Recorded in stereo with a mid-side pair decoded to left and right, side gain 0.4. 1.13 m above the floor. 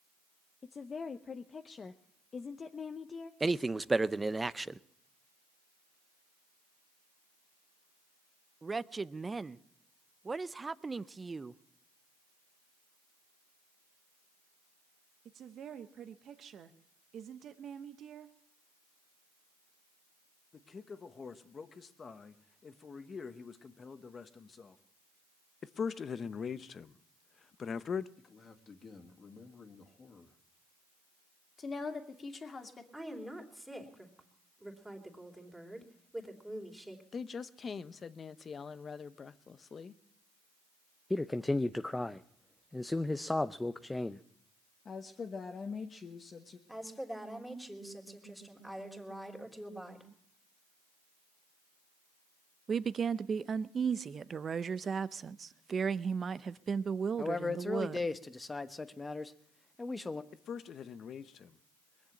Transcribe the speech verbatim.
It's a very pretty picture, isn't it, Mammy dear? Anything was better than inaction. Wretched men, what is happening to you? It's a very pretty picture, isn't it, Mammy dear? The kick of a horse broke his thigh, and for a year he was compelled to rest himself. At first it had enraged him, but after it... He laughed again, remembering the horror. To know that the future husband... I am not sick, re- replied the golden bird, with a gloomy shake. They just came, said Nancy Ellen rather breathlessly. Peter continued to cry, and soon his sobs woke Jane. As for that I may choose, said Sir... As for that I may choose, said Sir Tristram, either to ride or to abide. We began to be uneasy at De Rozier's absence, fearing he might have been bewildered. However, in the it's wood. Early days to decide such matters, and we shall learn. At first it had enraged him,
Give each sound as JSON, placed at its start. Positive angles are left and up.
{"t": 0.6, "sound": "a woman speaking", "azimuth_deg": 40, "distance_m": 0.8}
{"t": 3.4, "sound": "a man speaking", "azimuth_deg": -20, "distance_m": 0.6}
{"t": 8.6, "sound": "a man speaking", "azimuth_deg": -25, "distance_m": 0.5}
{"t": 15.2, "sound": "a woman speaking", "azimuth_deg": -65, "distance_m": 1.0}
{"t": 20.5, "sound": "a man speaking", "azimuth_deg": 45, "distance_m": 1.3}
{"t": 25.6, "sound": "a man speaking", "azimuth_deg": 50, "distance_m": 0.7}
{"t": 28.2, "sound": "a man speaking", "azimuth_deg": 50, "distance_m": 2.0}
{"t": 31.6, "sound": "a woman speaking", "azimuth_deg": 40, "distance_m": 2.0}
{"t": 32.9, "sound": "a woman speaking", "azimuth_deg": -10, "distance_m": 3.5}
{"t": 37.1, "sound": "a woman speaking", "azimuth_deg": 45, "distance_m": 0.8}
{"t": 41.1, "sound": "a man speaking", "azimuth_deg": 15, "distance_m": 0.6}
{"t": 44.9, "sound": "a woman speaking", "azimuth_deg": 50, "distance_m": 1.3}
{"t": 46.7, "sound": "a woman speaking", "azimuth_deg": 0, "distance_m": 3.5}
{"t": 52.7, "sound": "a woman speaking", "azimuth_deg": -45, "distance_m": 0.6}
{"t": 57.2, "sound": "a man speaking", "azimuth_deg": 25, "distance_m": 1.0}
{"t": 60.3, "sound": "a man speaking", "azimuth_deg": 65, "distance_m": 0.8}